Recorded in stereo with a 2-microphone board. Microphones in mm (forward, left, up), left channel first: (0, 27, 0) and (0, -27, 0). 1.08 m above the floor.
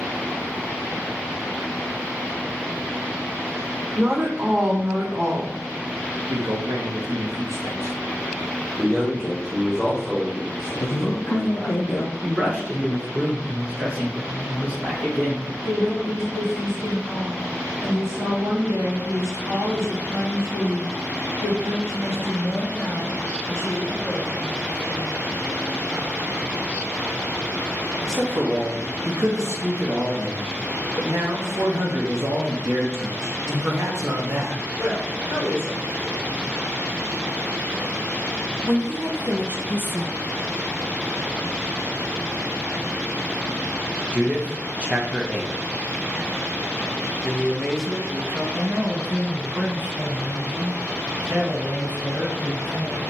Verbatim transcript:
Not at all, not at all. We go playing with you food stamps. The other kid who was also he rushed to his room and was dressing and was back again. He went into the feasting hall, and he saw one boy who was tall as a pine tree, who came to make him more proud as he approached. Except for Walter, he couldn't speak at all now. But now four hundred was all he dared to, and perhaps not that. Well, how is it? When he had finished, he said, Judith, chapter eight. To the amazement of the couple, no, it came to Prince, Shadow, and the earthly planet.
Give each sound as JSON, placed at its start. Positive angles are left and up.
{"t": 4.0, "sound": "a woman speaking", "side_deg": -50, "distance_m": 0.8}
{"t": 6.3, "sound": "a man speaking", "side_deg": -60, "distance_m": 1.2}
{"t": 8.8, "sound": "a man speaking", "side_deg": 5, "distance_m": 2.0}
{"t": 10.8, "sound": "a woman speaking", "side_deg": 60, "distance_m": 0.6}
{"t": 12.2, "sound": "a man speaking", "side_deg": -30, "distance_m": 1.6}
{"t": 15.7, "sound": "a woman speaking", "side_deg": -60, "distance_m": 1.5}
{"t": 21.9, "sound": "a woman speaking", "side_deg": 15, "distance_m": 0.9}
{"t": 28.0, "sound": "a man speaking", "side_deg": -65, "distance_m": 1.3}
{"t": 34.8, "sound": "a woman speaking", "side_deg": -40, "distance_m": 2.5}
{"t": 38.6, "sound": "a woman speaking", "side_deg": -35, "distance_m": 0.6}
{"t": 44.1, "sound": "a man speaking", "side_deg": -20, "distance_m": 0.8}
{"t": 47.2, "sound": "a man speaking", "side_deg": 0, "distance_m": 0.8}
{"t": 48.5, "sound": "a man speaking", "side_deg": -35, "distance_m": 1.1}